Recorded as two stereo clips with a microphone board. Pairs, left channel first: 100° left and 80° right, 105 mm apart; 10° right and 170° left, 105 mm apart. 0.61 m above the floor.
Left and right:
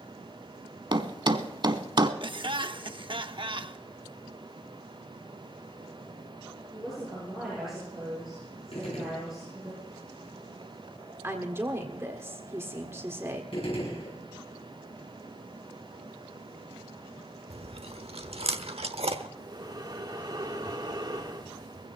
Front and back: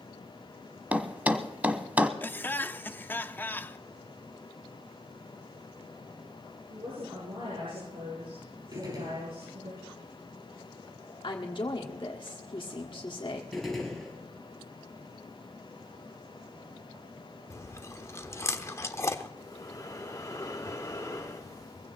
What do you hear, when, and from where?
0.9 s a thud: 115° right, 1.0 m
2.2 s laughter: 75° right, 0.9 m
6.7 s a woman speaking: 165° right, 9 m
8.7 s a gunshot: 120° left, 7 m
11.2 s a woman speaking: 20° right, 1.7 m
13.5 s a gunshot: 80° left, 6 m
17.5 s chewing: 75° right, 1.0 m
19.4 s breathing: 55° right, 1.8 m